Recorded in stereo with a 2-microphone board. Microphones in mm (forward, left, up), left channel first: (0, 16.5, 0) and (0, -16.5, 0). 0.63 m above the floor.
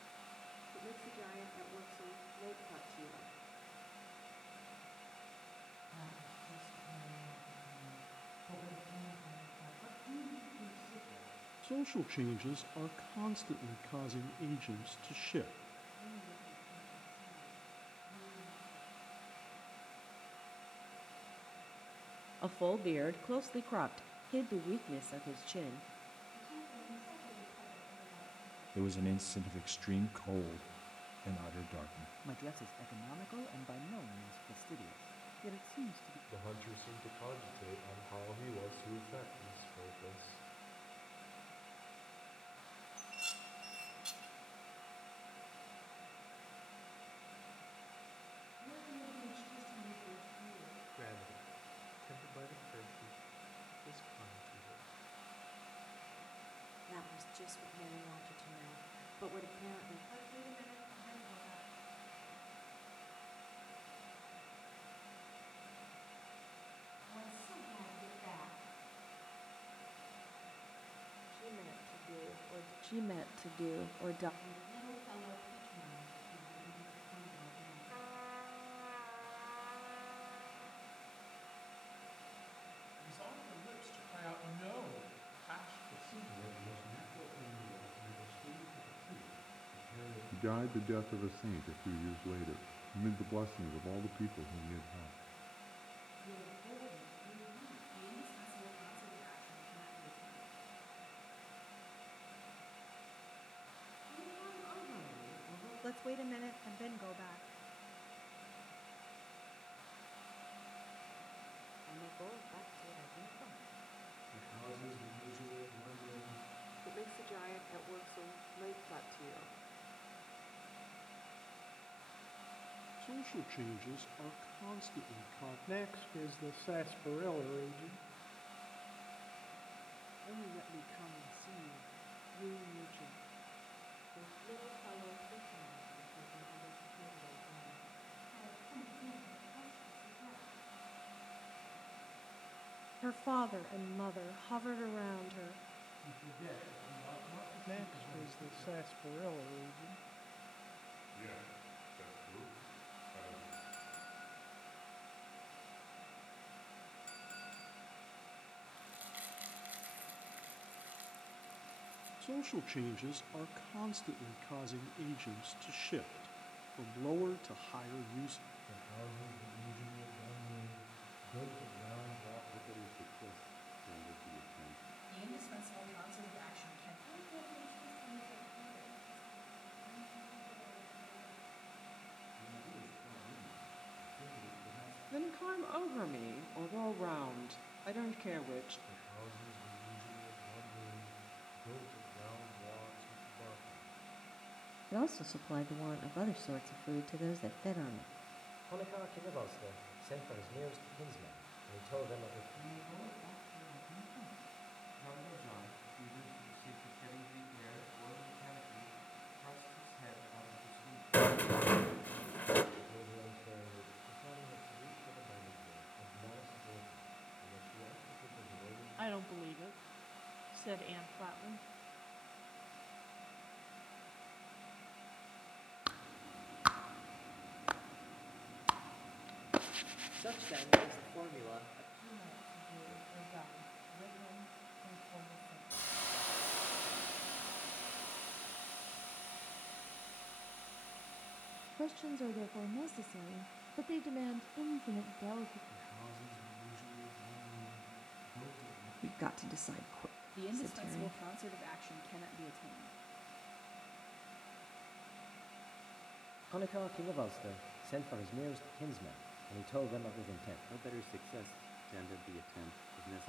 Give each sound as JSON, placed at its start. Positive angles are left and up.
{"t": 0.7, "sound": "a woman speaking", "side_deg": -25, "distance_m": 1.8}
{"t": 5.9, "sound": "a woman speaking", "side_deg": 0, "distance_m": 4.5}
{"t": 9.8, "sound": "a man speaking", "side_deg": -25, "distance_m": 5.5}
{"t": 11.6, "sound": "a man speaking", "side_deg": -25, "distance_m": 0.5}
{"t": 16.0, "sound": "a woman speaking", "side_deg": -50, "distance_m": 8.5}
{"t": 22.4, "sound": "a woman speaking", "side_deg": -25, "distance_m": 0.7}
{"t": 26.3, "sound": "a woman speaking", "side_deg": 30, "distance_m": 5.0}
{"t": 28.8, "sound": "a man speaking", "side_deg": -5, "distance_m": 0.6}
{"t": 32.2, "sound": "a man speaking", "side_deg": 40, "distance_m": 0.6}
{"t": 36.3, "sound": "a man speaking", "side_deg": 60, "distance_m": 2.0}
{"t": 43.0, "sound": "dishes clattering", "side_deg": -20, "distance_m": 2.0}
{"t": 48.6, "sound": "a woman speaking", "side_deg": -5, "distance_m": 7.5}
{"t": 51.0, "sound": "a man speaking", "side_deg": 20, "distance_m": 1.8}
{"t": 56.9, "sound": "a woman speaking", "side_deg": 0, "distance_m": 1.7}
{"t": 60.1, "sound": "a woman speaking", "side_deg": -10, "distance_m": 4.0}
{"t": 67.1, "sound": "a woman speaking", "side_deg": 75, "distance_m": 6.0}
{"t": 71.3, "sound": "a woman speaking", "side_deg": -40, "distance_m": 2.0}
{"t": 72.8, "sound": "a woman speaking", "side_deg": -15, "distance_m": 0.7}
{"t": 74.4, "sound": "a woman speaking", "side_deg": 40, "distance_m": 6.5}
{"t": 77.9, "sound": "a trumpet", "side_deg": -40, "distance_m": 1.2}
{"t": 83.0, "sound": "a woman speaking", "side_deg": 10, "distance_m": 4.0}
{"t": 85.9, "sound": "a man speaking", "side_deg": 0, "distance_m": 9.5}
{"t": 90.3, "sound": "a man speaking", "side_deg": -40, "distance_m": 0.8}
{"t": 96.2, "sound": "a woman speaking", "side_deg": 55, "distance_m": 8.5}
{"t": 97.9, "sound": "a man speaking", "side_deg": 80, "distance_m": 8.0}
{"t": 104.1, "sound": "a woman speaking", "side_deg": 80, "distance_m": 5.0}
{"t": 105.8, "sound": "a woman speaking", "side_deg": 15, "distance_m": 0.8}
{"t": 111.9, "sound": "a woman speaking", "side_deg": -20, "distance_m": 1.7}
{"t": 114.3, "sound": "a man speaking", "side_deg": -10, "distance_m": 7.0}
{"t": 116.8, "sound": "a woman speaking", "side_deg": 55, "distance_m": 1.6}
{"t": 123.0, "sound": "a man speaking", "side_deg": 35, "distance_m": 0.9}
{"t": 125.7, "sound": "a man speaking", "side_deg": 50, "distance_m": 1.1}
{"t": 130.2, "sound": "a woman speaking", "side_deg": -55, "distance_m": 1.2}
{"t": 134.2, "sound": "a woman speaking", "side_deg": 30, "distance_m": 2.5}
{"t": 138.3, "sound": "a woman speaking", "side_deg": 55, "distance_m": 6.5}
{"t": 143.0, "sound": "a woman speaking", "side_deg": 10, "distance_m": 0.8}
{"t": 146.0, "sound": "a woman speaking", "side_deg": 50, "distance_m": 3.5}
{"t": 147.7, "sound": "a man speaking", "side_deg": 15, "distance_m": 0.6}
{"t": 151.2, "sound": "a man speaking", "side_deg": 60, "distance_m": 10.0}
{"t": 153.5, "sound": "a clink", "side_deg": 35, "distance_m": 6.0}
{"t": 158.8, "sound": "crumpling", "side_deg": -65, "distance_m": 2.5}
{"t": 162.2, "sound": "a man speaking", "side_deg": -15, "distance_m": 0.7}
{"t": 168.7, "sound": "a man speaking", "side_deg": 75, "distance_m": 3.0}
{"t": 172.5, "sound": "a man speaking", "side_deg": 35, "distance_m": 1.6}
{"t": 175.1, "sound": "a man speaking", "side_deg": -30, "distance_m": 4.0}
{"t": 177.0, "sound": "a woman speaking", "side_deg": 75, "distance_m": 5.0}
{"t": 182.4, "sound": "a man speaking", "side_deg": 80, "distance_m": 9.5}
{"t": 185.1, "sound": "a woman speaking", "side_deg": -25, "distance_m": 1.2}
{"t": 188.9, "sound": "a man speaking", "side_deg": 35, "distance_m": 3.0}
{"t": 194.9, "sound": "a woman speaking", "side_deg": 25, "distance_m": 0.7}
{"t": 198.7, "sound": "a man speaking", "side_deg": -25, "distance_m": 2.5}
{"t": 202.5, "sound": "a woman speaking", "side_deg": 15, "distance_m": 4.5}
{"t": 205.0, "sound": "a man speaking", "side_deg": 65, "distance_m": 4.0}
{"t": 211.1, "sound": "a rattle", "side_deg": 65, "distance_m": 0.9}
{"t": 212.7, "sound": "a man speaking", "side_deg": -25, "distance_m": 3.0}
{"t": 219.0, "sound": "a woman speaking", "side_deg": -40, "distance_m": 0.9}
{"t": 225.9, "sound": "a clap", "side_deg": -40, "distance_m": 0.5}
{"t": 230.2, "sound": "a man speaking", "side_deg": -50, "distance_m": 1.7}
{"t": 231.9, "sound": "a woman speaking", "side_deg": -55, "distance_m": 3.0}
{"t": 235.7, "sound": "a hiss", "side_deg": 85, "distance_m": 7.0}
{"t": 241.8, "sound": "a woman speaking", "side_deg": -30, "distance_m": 0.6}
{"t": 245.7, "sound": "a man speaking", "side_deg": 0, "distance_m": 4.0}
{"t": 249.0, "sound": "a woman speaking", "side_deg": -25, "distance_m": 0.6}
{"t": 250.3, "sound": "a man speaking", "side_deg": 5, "distance_m": 0.8}
{"t": 256.5, "sound": "a man speaking", "side_deg": 10, "distance_m": 0.9}
{"t": 260.7, "sound": "a man speaking", "side_deg": -50, "distance_m": 0.9}